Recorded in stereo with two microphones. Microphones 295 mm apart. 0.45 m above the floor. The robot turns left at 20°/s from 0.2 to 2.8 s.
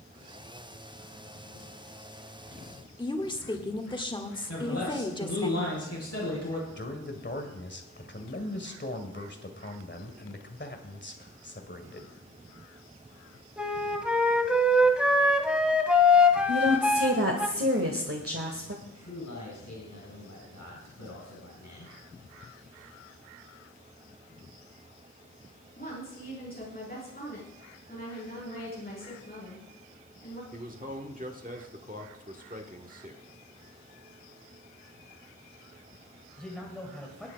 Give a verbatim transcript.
You were speaking of the Champs Elysees just now. The blue lines came steadily toward. During the darkness, a tremendous storm burst upon them, and the combatants separated. You don't say that seriously, Jasper. True lies faded out of my thoughts, but also my men. Once he even took my best bonnet, when I had gone away to my sick mother. And he was home just as the clocks were striking six. He did not know how to fight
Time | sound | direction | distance
3.0 | a woman speaking | 15° left (ahead or behind) | 1.3 m
4.5 | a man speaking | 55° left (ahead or behind) | 8.5 m
6.7 | a man speaking | 40° left (ahead or behind) | 1.8 m
13.6 | a flute | 5° right (ahead or behind) | 1.1 m
16.5 | a woman speaking | 50° right (ahead or behind) | 1.5 m
18.9 | a man speaking | 75° left (ahead or behind) | 4 m
25.8 | a woman speaking | 30° left (ahead or behind) | 7.5 m
30.5 | a man speaking | 30° right (ahead or behind) | 1.4 m
36.4 | a man speaking | centre (ahead or behind) | 2.5 m